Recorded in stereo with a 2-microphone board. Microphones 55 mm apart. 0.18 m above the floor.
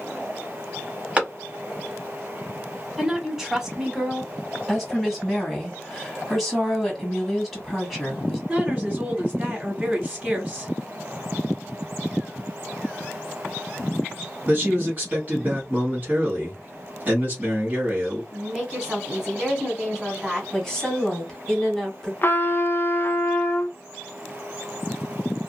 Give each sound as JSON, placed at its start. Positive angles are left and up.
{"t": 1.2, "sound": "a clap", "side_deg": -20, "distance_m": 1.1}
{"t": 3.0, "sound": "a woman speaking", "side_deg": -10, "distance_m": 1.2}
{"t": 4.7, "sound": "a woman speaking", "side_deg": 0, "distance_m": 1.6}
{"t": 8.5, "sound": "a woman speaking", "side_deg": -30, "distance_m": 1.5}
{"t": 14.5, "sound": "a man speaking", "side_deg": -35, "distance_m": 1.3}
{"t": 18.3, "sound": "a woman speaking", "side_deg": -10, "distance_m": 1.3}
{"t": 20.5, "sound": "a woman speaking", "side_deg": 10, "distance_m": 1.3}
{"t": 22.2, "sound": "a trumpet", "side_deg": 40, "distance_m": 0.6}